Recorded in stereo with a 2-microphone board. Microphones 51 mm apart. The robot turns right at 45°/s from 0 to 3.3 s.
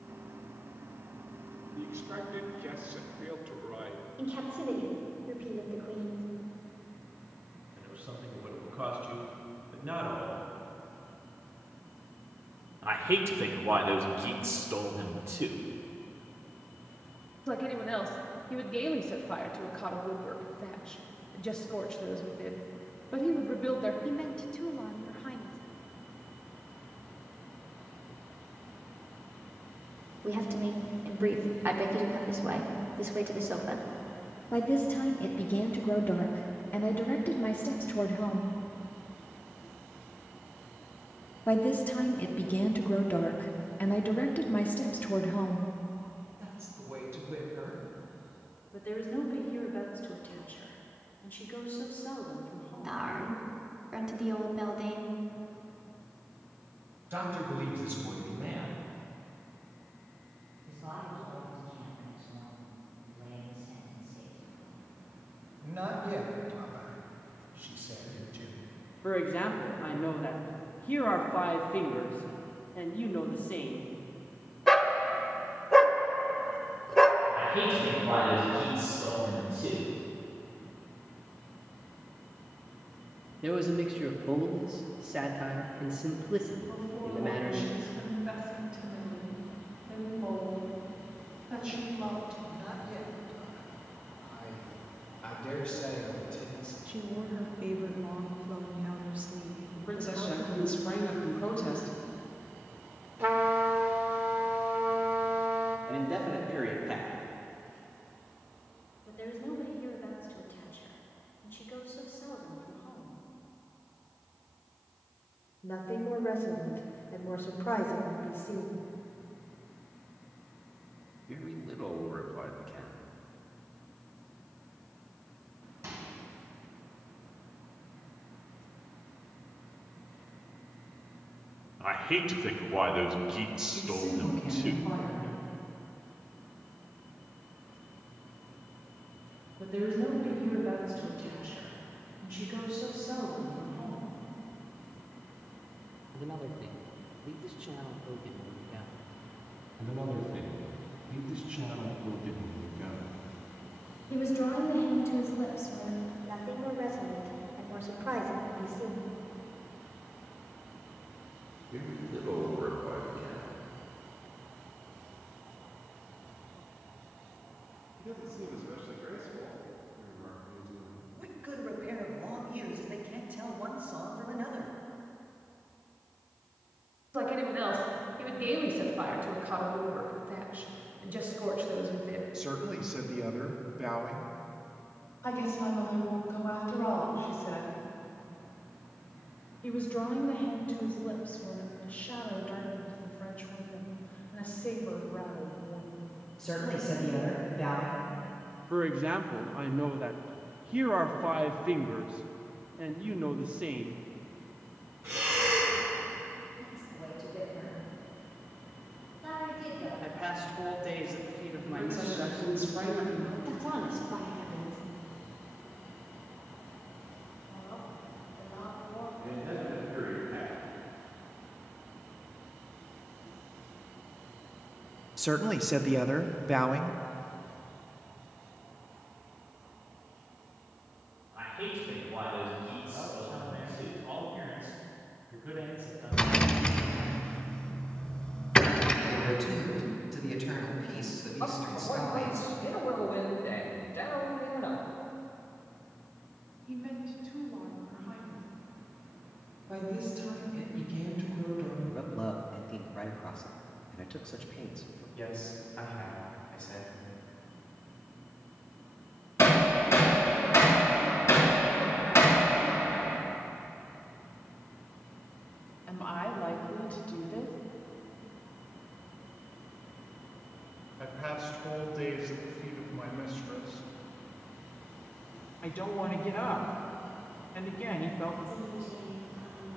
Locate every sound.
1.7 s a man speaking: 105° right, 1.4 m; by 4.1 s 35° right, 1.4 m
4.2 s a woman speaking: 50° right (ahead or behind), 2.5 m
7.8 s a man speaking: 40° right (ahead or behind), 2 m
12.8 s a man speaking: 60° right (ahead or behind), 1.1 m
17.5 s a woman speaking: 15° left (ahead or behind), 0.8 m
24.0 s a woman speaking: 15° left (ahead or behind), 0.8 m
30.2 s a woman speaking: 50° right (ahead or behind), 1.3 m
34.5 s a woman speaking: 45° left (ahead or behind), 0.8 m
41.5 s a woman speaking: 35° left (ahead or behind), 0.9 m
46.4 s a woman speaking: 60° right (ahead or behind), 3.5 m
48.7 s a woman speaking: 40° left (ahead or behind), 1.8 m
52.8 s a woman speaking: 10° right (ahead or behind), 1.7 m
57.1 s a man speaking: 45° right (ahead or behind), 3 m
60.7 s a man speaking: 55° right (ahead or behind), 3.5 m
65.6 s a man speaking: 50° right (ahead or behind), 2.5 m
69.0 s a man speaking: 35° left (ahead or behind), 1.1 m
74.7 s a dog barking: 5° left (ahead or behind), 0.9 m
77.3 s a man speaking: 65° right (ahead or behind), 5 m
83.4 s a man speaking: 20° right (ahead or behind), 0.8 m
86.6 s a woman speaking: 20° right (ahead or behind), 4 m
92.5 s a man speaking: 15° right (ahead or behind), 3 m
94.2 s a man speaking: 20° left (ahead or behind), 2.5 m
96.8 s a woman speaking: 30° right (ahead or behind), 1.3 m
99.8 s a woman speaking: 25° left (ahead or behind), 2.5 m
103.2 s a trumpet: 45° right (ahead or behind), 1.0 m
105.9 s a man speaking: 15° right (ahead or behind), 1.4 m
109.1 s a woman speaking: 50° left (ahead or behind), 2 m
115.6 s a woman speaking: 55° left (ahead or behind), 1.9 m
121.3 s a man speaking: 5° right (ahead or behind), 1.0 m
125.8 s a microwave: 75° right (ahead or behind), 3 m
131.8 s a man speaking: 15° right (ahead or behind), 1.1 m
133.7 s a woman speaking: 25° left (ahead or behind), 4.5 m
139.6 s a woman speaking: 70° right (ahead or behind), 2.5 m
146.1 s a man speaking: 20° right (ahead or behind), 1.1 m
149.8 s a man speaking: 30° right (ahead or behind), 2 m
154.1 s a woman speaking: 70° left (ahead or behind), 3.5 m
156.2 s a woman speaking: 65° right (ahead or behind), 1.9 m
161.7 s a man speaking: 50° right (ahead or behind), 2.0 m
168.0 s a man speaking: 80° right, 5 m
171.2 s a man speaking: 40° right (ahead or behind), 2.5 m
177.1 s a woman speaking: 40° right (ahead or behind), 2.5 m
182.3 s a man speaking: 15° right (ahead or behind), 1.1 m
185.2 s a woman speaking: 70° left (ahead or behind), 3 m
189.6 s a woman speaking: 30° left (ahead or behind), 3 m
196.4 s a man speaking: 10° left (ahead or behind), 2 m
198.7 s a man speaking: 25° right (ahead or behind), 0.6 m
205.0 s breathing: 60° right (ahead or behind), 4 m
206.6 s a woman speaking: 5° right (ahead or behind), 4 m
210.0 s a man speaking: 20° right (ahead or behind), 1.9 m
211.7 s a woman speaking: 60° right (ahead or behind), 4 m
213.4 s a woman speaking: 45° right (ahead or behind), 2.0 m
217.5 s a woman speaking: 60° left (ahead or behind), 2.0 m
219.2 s a man speaking: 65° right (ahead or behind), 5 m
225.2 s a man speaking: 5° right (ahead or behind), 0.6 m
231.3 s a man speaking: 60° right (ahead or behind), 3.5 m
232.9 s a man speaking: 55° right (ahead or behind), 3 m
236.1 s a rattle: 20° left (ahead or behind), 1.0 m
239.0 s a man speaking: centre (ahead or behind), 3 m
241.4 s a man speaking: 55° left (ahead or behind), 2.5 m
246.7 s a woman speaking: 20° right (ahead or behind), 3.5 m
249.7 s a woman speaking: 30° right (ahead or behind), 4 m
251.9 s a man speaking: 15° left (ahead or behind), 1.0 m
255.2 s a man speaking: 25° left (ahead or behind), 4 m
259.4 s hammering: 60° left (ahead or behind), 4 m
265.9 s a woman speaking: 30° left (ahead or behind), 1.3 m
271.0 s a man speaking: 10° right (ahead or behind), 2.5 m
275.6 s a woman speaking: 35° left (ahead or behind), 1.4 m
278.4 s a woman speaking: 60° right (ahead or behind), 2.0 m